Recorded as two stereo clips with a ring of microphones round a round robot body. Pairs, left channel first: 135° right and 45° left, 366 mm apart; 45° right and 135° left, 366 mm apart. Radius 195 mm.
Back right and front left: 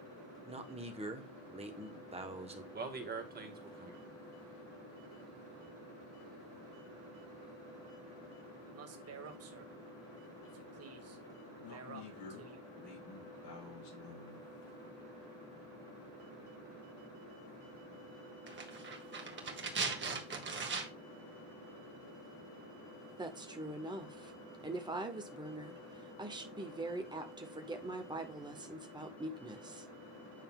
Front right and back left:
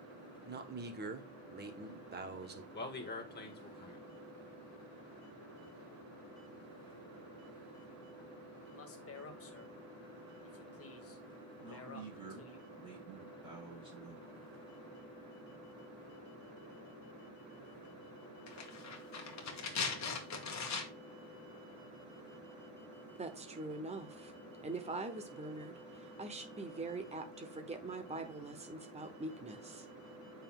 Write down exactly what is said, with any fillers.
Not meager, latent bowels of... Well, the airplanes were coming. Must bear up, sir. If you please, bear Not up meager, until you... latent bowels of... That's true enough. And if I was Bernard, I should be very apt to forget my Bible lessons about meekness.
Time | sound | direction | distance
0.5 | a man speaking | 105° left | 1.4 m
2.7 | a man speaking | straight ahead | 1.8 m
8.7 | a man speaking | straight ahead | 1.8 m
11.6 | a man speaking | 150° right | 6 m
18.5 | tearing paper | 10° right | 1.6 m
23.2 | a woman speaking | 100° left | 1.1 m